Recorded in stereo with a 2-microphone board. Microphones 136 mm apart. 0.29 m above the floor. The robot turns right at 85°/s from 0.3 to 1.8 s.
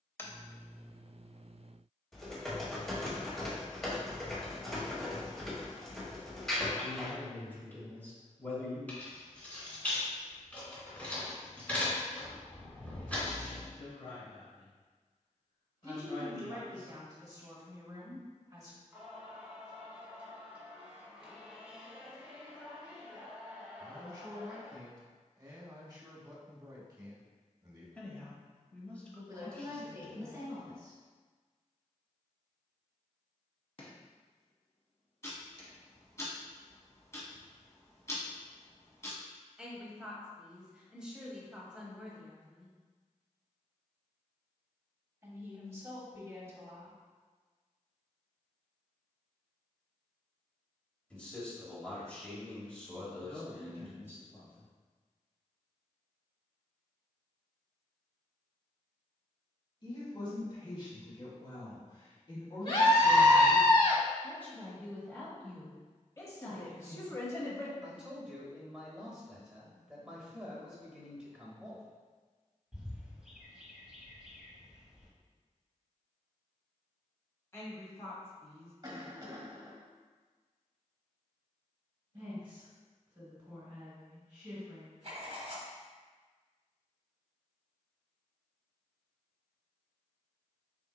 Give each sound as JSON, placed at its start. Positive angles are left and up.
{"t": 0.2, "sound": "tapping", "side_deg": 20, "distance_m": 0.6}
{"t": 2.1, "sound": "typing on a keyboard", "side_deg": 5, "distance_m": 1.3}
{"t": 6.8, "sound": "a man speaking", "side_deg": 15, "distance_m": 1.4}
{"t": 8.9, "sound": "keys jangling", "side_deg": 10, "distance_m": 1.9}
{"t": 13.8, "sound": "a man speaking", "side_deg": 45, "distance_m": 1.9}
{"t": 15.8, "sound": "a woman speaking", "side_deg": -30, "distance_m": 1.4}
{"t": 18.9, "sound": "singing", "side_deg": -10, "distance_m": 2.0}
{"t": 23.8, "sound": "a man speaking", "side_deg": -30, "distance_m": 1.0}
{"t": 27.9, "sound": "a woman speaking", "side_deg": 10, "distance_m": 1.1}
{"t": 29.3, "sound": "a woman speaking", "side_deg": -25, "distance_m": 1.6}
{"t": 33.8, "sound": "chopping", "side_deg": 50, "distance_m": 1.1}
{"t": 35.2, "sound": "ticking", "side_deg": 25, "distance_m": 1.5}
{"t": 39.6, "sound": "a woman speaking", "side_deg": -5, "distance_m": 1.2}
{"t": 45.2, "sound": "a woman speaking", "side_deg": -20, "distance_m": 1.2}
{"t": 51.1, "sound": "a man speaking", "side_deg": 10, "distance_m": 1.6}
{"t": 53.2, "sound": "a man speaking", "side_deg": 20, "distance_m": 1.8}
{"t": 59.8, "sound": "a woman speaking", "side_deg": 40, "distance_m": 1.8}
{"t": 62.6, "sound": "a scream", "side_deg": 40, "distance_m": 1.4}
{"t": 64.2, "sound": "a woman speaking", "side_deg": 15, "distance_m": 1.3}
{"t": 66.2, "sound": "a woman speaking", "side_deg": 25, "distance_m": 1.2}
{"t": 67.8, "sound": "a man speaking", "side_deg": -5, "distance_m": 1.0}
{"t": 72.7, "sound": "a bird", "side_deg": -5, "distance_m": 1.2}
{"t": 77.5, "sound": "a woman speaking", "side_deg": 20, "distance_m": 1.6}
{"t": 78.8, "sound": "a cough", "side_deg": -35, "distance_m": 1.4}
{"t": 82.1, "sound": "a woman speaking", "side_deg": -15, "distance_m": 2.0}
{"t": 85.0, "sound": "writing", "side_deg": -50, "distance_m": 0.9}